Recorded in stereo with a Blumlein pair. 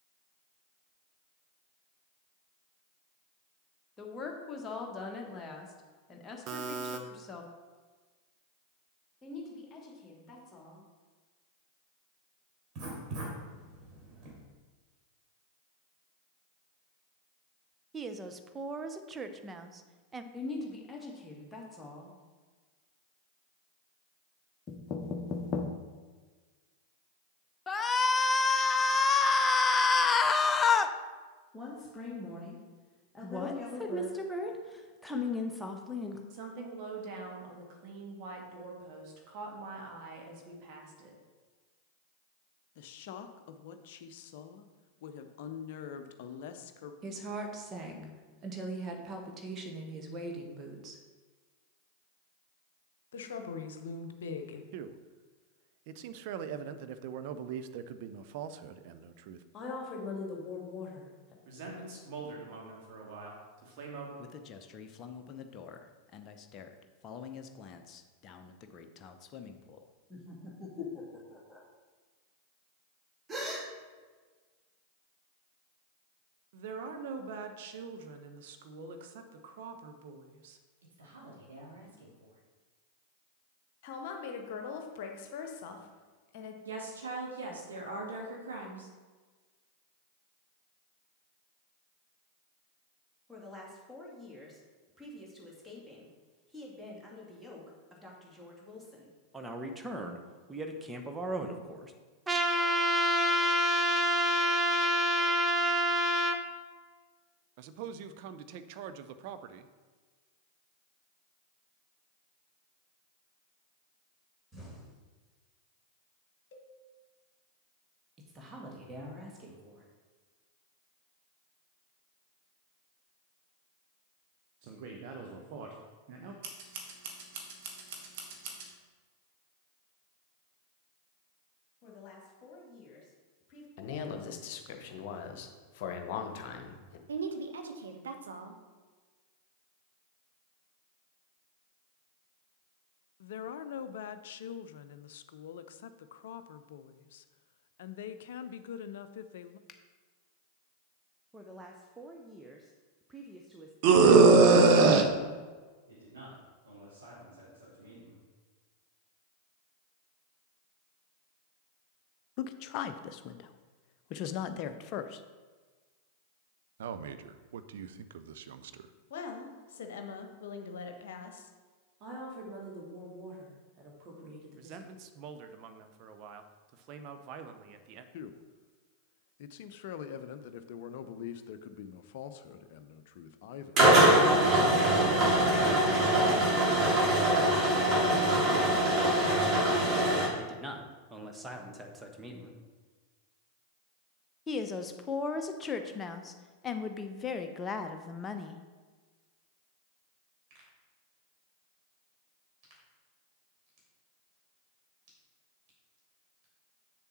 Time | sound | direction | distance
4.0 | a woman speaking | 20° left | 1.6 m
6.5 | a buzzer | 35° right | 0.8 m
9.2 | a woman speaking | 20° left | 2.5 m
12.8 | writing | 40° right | 2.5 m
17.9 | a woman speaking | 20° right | 0.8 m
20.3 | a woman speaking | 5° left | 2 m
24.7 | knocking | 30° left | 1.0 m
27.7 | a shout | 15° left | 0.7 m
31.5 | a woman speaking | 5° left | 1.8 m
33.2 | a woman speaking | 5° left | 1.1 m
36.3 | a woman speaking | 45° right | 2 m
42.8 | a woman speaking | 55° left | 0.8 m
47.0 | a woman speaking | 30° right | 1.6 m
53.1 | a woman speaking | 65° left | 1.0 m
54.7 | a man speaking | 50° right | 0.6 m
59.5 | a woman speaking | 25° left | 2.5 m
61.5 | a man speaking | 50° right | 2.5 m
64.2 | a man speaking | 30° left | 0.8 m
70.1 | laughter | straight ahead | 2.5 m
73.3 | a gasp | 20° right | 1.7 m
76.5 | a woman speaking | 55° right | 1.0 m
80.8 | a woman speaking | 65° right | 3 m
83.8 | a woman speaking | 50° left | 1.1 m
86.7 | a woman speaking | 70° right | 2 m
93.3 | a woman speaking | 5° right | 2.5 m
99.3 | a man speaking | 10° right | 1.1 m
102.3 | a trumpet | 15° right | 0.8 m
107.6 | a man speaking | 45° right | 0.6 m
114.5 | an explosion | 10° right | 4.5 m
116.5 | a cowbell | 55° left | 1.3 m
118.2 | a woman speaking | 25° right | 1.9 m
124.6 | a man speaking | 45° right | 1.0 m
126.4 | scissors | 50° right | 1.7 m
131.8 | a woman speaking | 35° left | 2.5 m
133.8 | a man speaking | 50° left | 1.2 m
137.1 | a woman speaking | 65° right | 1.0 m
143.2 | a woman speaking | 60° left | 0.5 m
149.7 | a finger snap | 25° left | 0.8 m
151.3 | a woman speaking | 10° right | 0.8 m
153.8 | a scream | 50° right | 1.0 m
155.9 | a man speaking | 70° right | 4 m
162.4 | a man speaking | 40° left | 0.7 m
166.8 | a man speaking | 60° right | 0.6 m
169.1 | a woman speaking | 60° left | 1.1 m
172.0 | a woman speaking | 35° right | 2.5 m
174.6 | a man speaking | 40° right | 0.9 m
178.1 | a man speaking | 55° left | 0.6 m
183.8 | a drill | 35° right | 3.5 m
190.4 | a man speaking | 10° right | 1.4 m
194.5 | a woman speaking | 20° left | 0.9 m
200.5 | a pop | 45° right | 3 m